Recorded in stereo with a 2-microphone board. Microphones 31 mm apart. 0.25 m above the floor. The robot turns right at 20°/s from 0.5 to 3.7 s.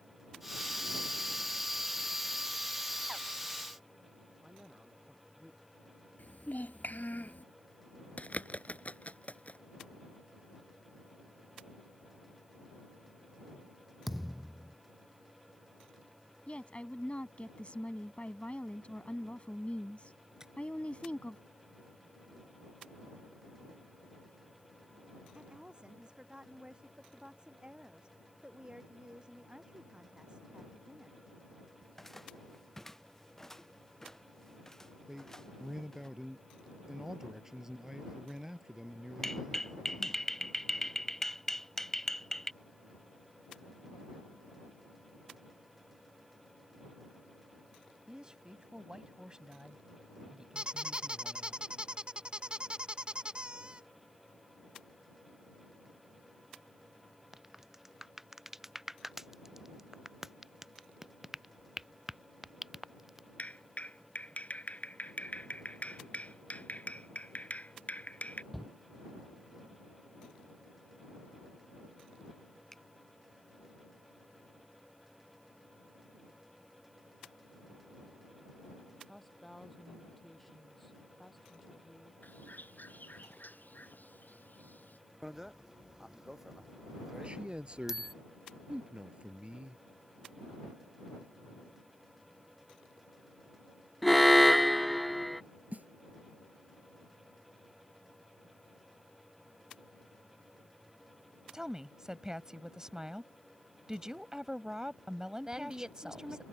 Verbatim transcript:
Yet I would not get this money by violent or unlawful means. I only think of... And Allison has forgotten where she put the box of arrows that we are to use in the archery contest after dinner. They ran about in, in all directions, and I, I ran after them and nearly died. His faithful white horse died, and he continued to wail. Past vows and invitations, past interview. Wanna do it? Ah, go for it. Ready? She answered, "Weep not for me." Tell me, said Patsy with a smile, did you ever rob a melon patch, Mister Mc...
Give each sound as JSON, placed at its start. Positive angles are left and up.
{"t": 4.4, "sound": "a man speaking", "side_deg": -15}
{"t": 6.2, "sound": "a child speaking", "side_deg": 75}
{"t": 8.2, "sound": "a bird", "side_deg": 55}
{"t": 14.1, "sound": "a thud", "side_deg": -5}
{"t": 16.5, "sound": "a woman speaking", "side_deg": 45}
{"t": 20.4, "sound": "tapping", "side_deg": -15}
{"t": 25.4, "sound": "a woman speaking", "side_deg": -30}
{"t": 31.8, "sound": "footsteps", "side_deg": 10}
{"t": 35.1, "sound": "a man speaking", "side_deg": -15}
{"t": 39.2, "sound": "a clap", "side_deg": 15}
{"t": 48.1, "sound": "a man speaking", "side_deg": -25}
{"t": 50.5, "sound": "a squeak", "side_deg": -35}
{"t": 57.3, "sound": "a crack", "side_deg": -15}
{"t": 63.4, "sound": "a clap", "side_deg": 55}
{"t": 68.5, "sound": "a shout", "side_deg": 0}
{"t": 72.7, "sound": "a finger snap", "side_deg": 10}
{"t": 79.1, "sound": "a woman speaking", "side_deg": 5}
{"t": 82.2, "sound": "a bird", "side_deg": 85}
{"t": 85.2, "sound": "a bicycle bell", "side_deg": -15}
{"t": 87.2, "sound": "a man speaking", "side_deg": -35}
{"t": 94.0, "sound": "an alarm", "side_deg": 0}
{"t": 95.7, "sound": "a snare drum", "side_deg": -65}
{"t": 101.5, "sound": "a woman speaking", "side_deg": -20}
{"t": 105.5, "sound": "a woman speaking", "side_deg": -25}